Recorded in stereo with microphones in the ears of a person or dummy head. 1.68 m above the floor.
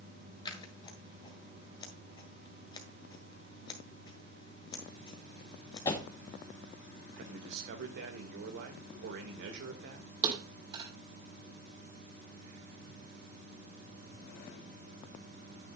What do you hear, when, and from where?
0.5 s scissors: 20° left (ahead or behind), 1.7 m
5.8 s a door slam: 15° left (ahead or behind), 1.3 m
7.2 s a man speaking: 55° right (ahead or behind), 2 m
10.2 s a thud: 25° right (ahead or behind), 2.5 m